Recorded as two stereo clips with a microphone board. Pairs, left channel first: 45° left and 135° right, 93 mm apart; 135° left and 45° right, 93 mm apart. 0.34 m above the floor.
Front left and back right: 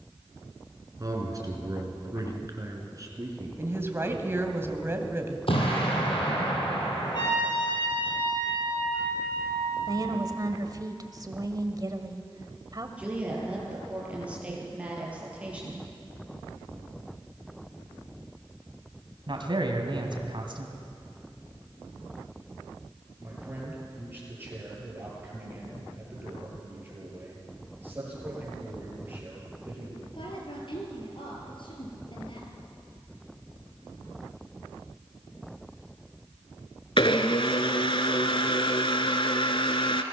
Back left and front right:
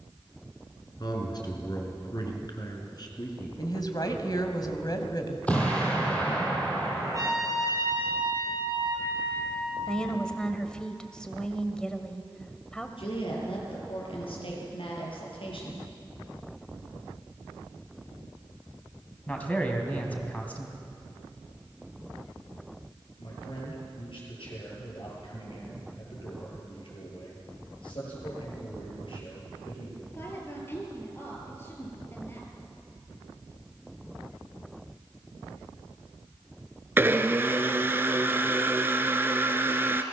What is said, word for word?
Tom must have grown pretty tired of squeaking. In his right ear was a red ribbon. Diana was on her feet, swaying giddily. Out. Julia left the court in a state of mad exultation. Not very early, answered Constance. My friend reached the chair without coming in at the door the usual way. Subsequently ordered the sheriff immediately. If I had done anything at all, it shouldn't have been that.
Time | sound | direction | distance
1.0 | a man speaking | 175° left | 4.5 m
3.6 | a woman speaking | 165° left | 2 m
5.5 | an explosion | 60° left | 5.5 m
7.1 | a trumpet | 5° left | 7 m
9.9 | a woman speaking | 150° right | 1.9 m
13.0 | a woman speaking | 150° left | 7.5 m
19.3 | a man speaking | 155° right | 2.5 m
23.2 | a man speaking | 155° left | 9 m
30.1 | a woman speaking | 70° left | 6 m
37.0 | a blender | 20° left | 1.2 m